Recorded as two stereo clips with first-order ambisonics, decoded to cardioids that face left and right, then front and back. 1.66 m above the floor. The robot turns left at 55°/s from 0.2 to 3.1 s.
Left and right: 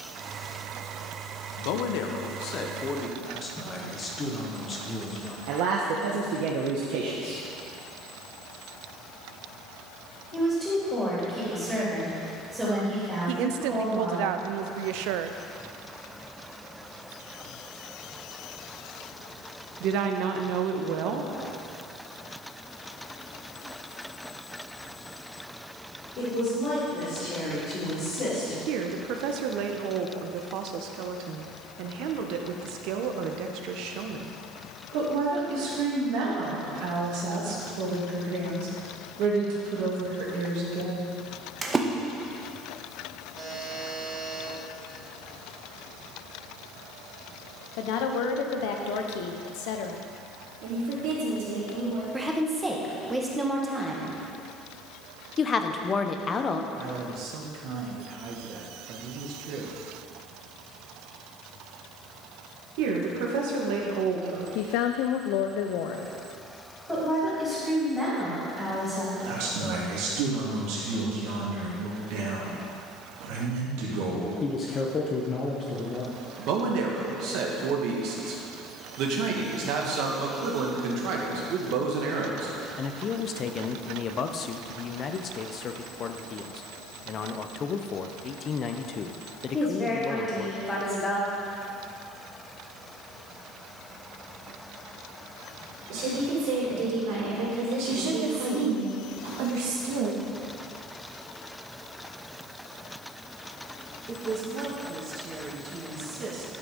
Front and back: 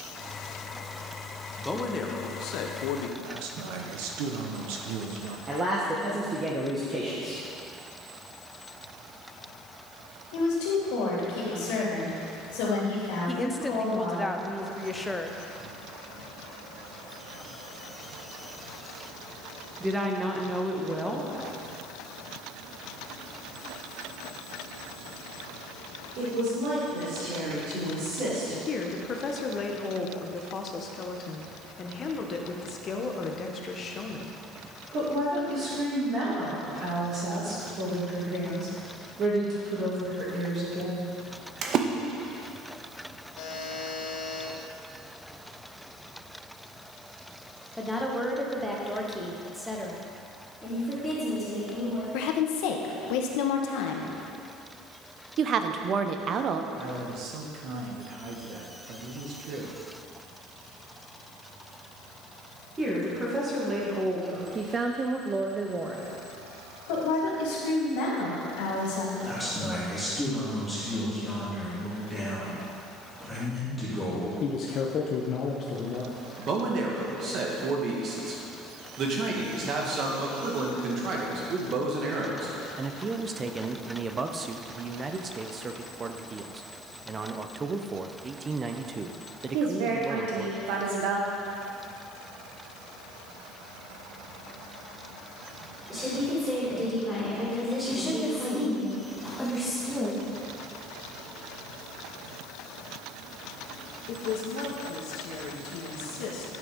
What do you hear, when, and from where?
1.6 s a man speaking: 90° left, 1.0 m; by 3.1 s 5° left, 1.0 m
3.2 s a man speaking: 160° left, 1.3 m
5.5 s a man speaking: 105° right, 1.1 m
10.3 s a woman speaking: 5° right, 3 m
13.3 s a woman speaking: 85° right, 0.6 m
19.8 s a woman speaking: 95° right, 0.9 m
26.2 s a woman speaking: 140° left, 4 m
28.7 s a woman speaking: 60° right, 1.0 m
34.9 s a woman speaking: 120° right, 2.5 m
41.6 s a splash: 160° right, 0.9 m
43.4 s a buzzer: 20° right, 3 m
47.8 s a woman speaking: 90° left, 1.2 m
50.6 s a woman speaking: 90° right, 3.5 m
52.1 s a woman speaking: 10° right, 1.2 m
55.4 s a woman speaking: 145° left, 0.6 m
56.8 s a man speaking: 135° right, 1.5 m
62.8 s a woman speaking: 105° right, 2 m
64.5 s a woman speaking: 105° left, 0.6 m
66.9 s a woman speaking: 5° left, 3 m
69.2 s a man speaking: 85° right, 2.5 m
74.4 s a man speaking: 35° left, 0.7 m
76.4 s a man speaking: 125° right, 1.7 m
82.8 s a man speaking: 125° left, 0.5 m
89.5 s a woman speaking: 170° left, 1.5 m
95.9 s a woman speaking: 95° right, 4 m
97.8 s a woman speaking: 85° right, 1.8 m
104.1 s a woman speaking: 30° right, 1.7 m